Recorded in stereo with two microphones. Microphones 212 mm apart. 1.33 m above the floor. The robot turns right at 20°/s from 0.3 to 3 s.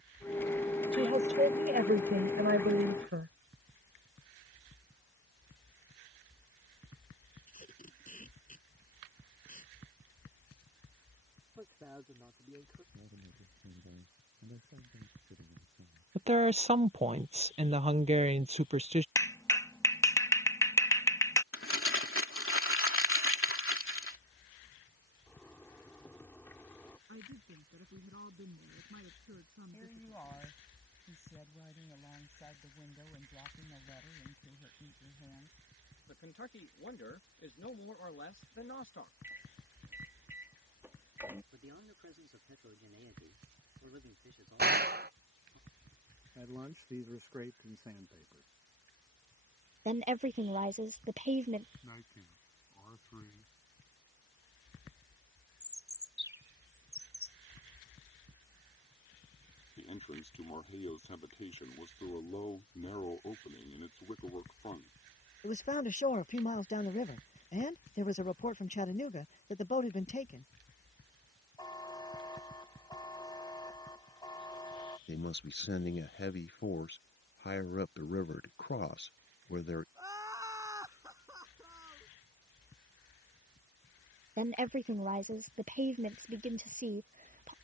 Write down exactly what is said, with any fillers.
She has told me everything, and I believe her. But there are some points in the Hungarian superstition. I did think that if we had all been there, it might have cured some. Here you are, he said, riding alongside the window and dropping a letter into her eager hand. The Kentucky Wonder is no more or less than Nostar. But beyond the presence of heterogeneity, we're living fishes all At lunch, these were scraped in sandpaper. Then everything rises, the pavement. nineteen, R three. The entrance to Marheyo's habitation was through a low, narrow opening in its wickerwork front. It was found ashore a few miles down the river, and there was a report from Chattanooga that the boat had been taken. They must be sending a heavy force higher up the river to cross, where they're... Then everything rises, the pavements begin to seethe.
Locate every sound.
0.9 s a woman speaking: 155° right; by 3.3 s 110° right
7.5 s tape being pulled: 40° left (ahead or behind)
11.6 s a man speaking: 10° right (ahead or behind)
12.9 s a man speaking: 60° right (ahead or behind)
16.1 s a woman speaking: 30° right (ahead or behind)
19.1 s a clap: 15° left (ahead or behind)
21.5 s crumpling: 85° left
25.3 s a zipper: 10° left (ahead or behind)
27.1 s a woman speaking: 70° right (ahead or behind)
29.7 s a woman speaking: 10° left (ahead or behind)
36.1 s a man speaking: 75° left (ahead or behind)
39.2 s a microwave: 10° right (ahead or behind)
41.5 s a man speaking: 80° right
44.6 s a gunshot: 50° right (ahead or behind)
46.4 s a man speaking: 15° right (ahead or behind)
49.9 s a woman speaking: 35° right (ahead or behind)
51.8 s a man speaking: 15° left (ahead or behind)
55.6 s a bird: 50° right (ahead or behind)
59.8 s a man speaking: 30° left (ahead or behind)
65.4 s a man speaking: 35° left (ahead or behind)
71.6 s a buzzer: 20° left (ahead or behind)
75.1 s a man speaking: 55° left (ahead or behind)
80.0 s crying: 15° right (ahead or behind)
84.4 s a woman speaking: 35° right (ahead or behind)